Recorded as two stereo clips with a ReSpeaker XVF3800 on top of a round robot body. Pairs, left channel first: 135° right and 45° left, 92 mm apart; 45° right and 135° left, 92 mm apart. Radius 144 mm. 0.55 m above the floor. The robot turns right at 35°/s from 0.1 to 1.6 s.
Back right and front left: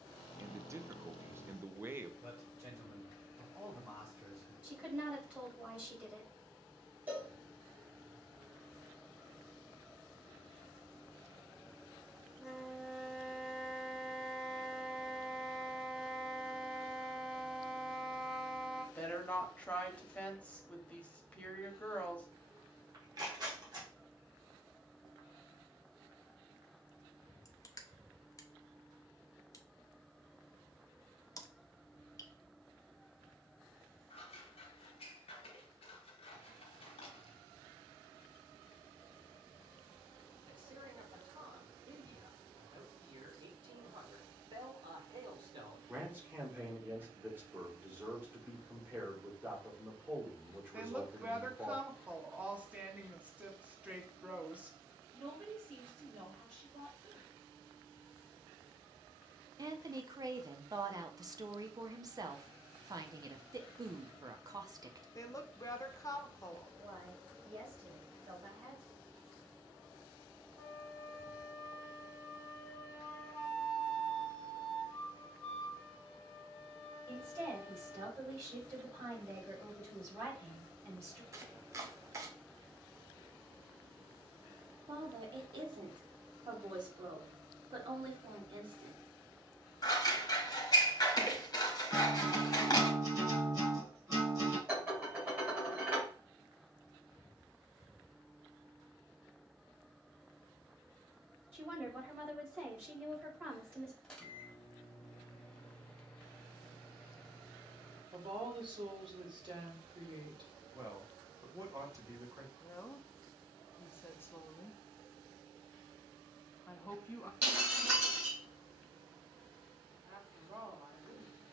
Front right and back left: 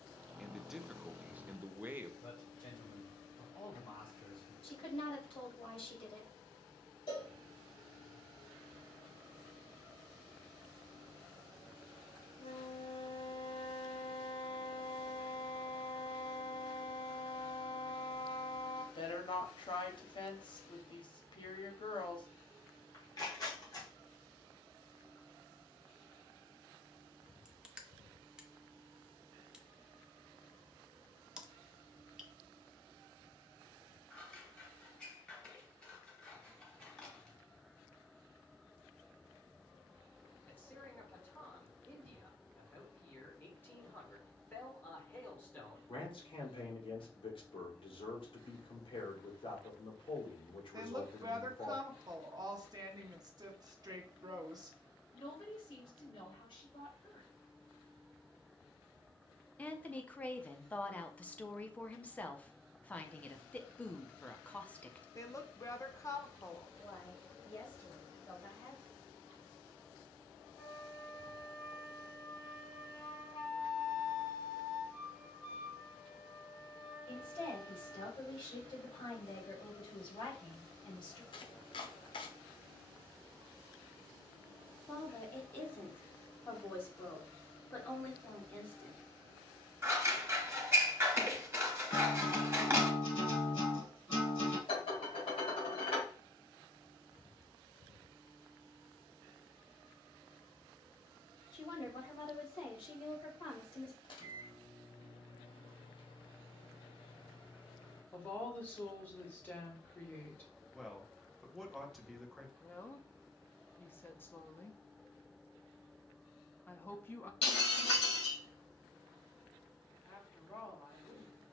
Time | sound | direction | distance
0.4 | a man speaking | 40° left | 0.7 m
2.2 | a man speaking | 20° right | 3 m
4.6 | a woman speaking | 30° right | 2.5 m
7.1 | a cowbell | 25° right | 1.9 m
12.4 | a flute | 40° right | 0.8 m
18.9 | a woman speaking | 60° right | 1.4 m
22.9 | tearing paper | straight ahead | 1.7 m
27.4 | crushing | 150° right | 0.9 m
34.1 | scissors | 125° right | 0.8 m
40.5 | a man speaking | 20° left | 2.0 m
45.9 | a man speaking | 25° right | 2 m
50.7 | a woman speaking | 115° left | 1.3 m
55.1 | a woman speaking | 10° right | 3.5 m
59.6 | a woman speaking | 25° left | 0.9 m
65.2 | a woman speaking | 95° right | 1.0 m
66.8 | a woman speaking | 15° left | 2.5 m
70.6 | a flute | 10° right | 3.5 m
77.1 | a woman speaking | 15° right | 3 m
81.3 | chopping | 15° right | 0.6 m
84.9 | a woman speaking | 20° left | 2 m
89.8 | scissors | 170° right | 1.4 m
91.9 | a guitar | 10° right | 3.5 m
94.7 | dishes clattering | 25° right | 2.5 m
101.5 | a woman speaking | 20° right | 3.5 m
104.0 | a microwave | 55° right | 1.4 m
108.1 | a woman speaking | 25° left | 2 m
110.8 | a man speaking | 40° left | 1.5 m
112.6 | a woman speaking | 90° right | 0.9 m
117.4 | breaking glass | 25° right | 3 m
120.0 | a woman speaking | 5° left | 2 m